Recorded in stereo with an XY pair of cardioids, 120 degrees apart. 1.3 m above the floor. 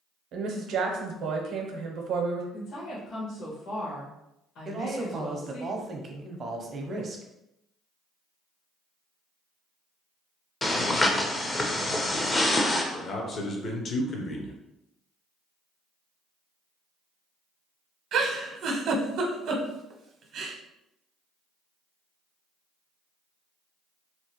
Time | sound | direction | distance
0.3 | a woman speaking | 65° right | 0.7 m
2.5 | a woman speaking | 60° left | 1.1 m
4.7 | a man speaking | 40° right | 0.6 m
10.6 | breathing | 20° left | 0.5 m
12.9 | a man speaking | 45° left | 0.7 m
18.1 | a giggle | 60° right | 0.7 m